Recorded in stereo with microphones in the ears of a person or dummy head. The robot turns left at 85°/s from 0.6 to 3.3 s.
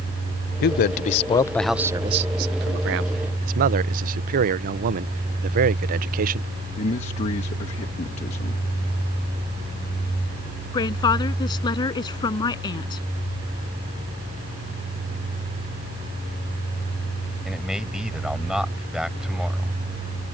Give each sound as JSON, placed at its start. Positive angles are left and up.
{"t": 0.6, "sound": "a man speaking", "azimuth_deg": 95}
{"t": 6.8, "sound": "a man speaking", "side_deg": 45}
{"t": 10.7, "sound": "a woman speaking", "side_deg": 30}
{"t": 17.4, "sound": "a man speaking", "side_deg": 5}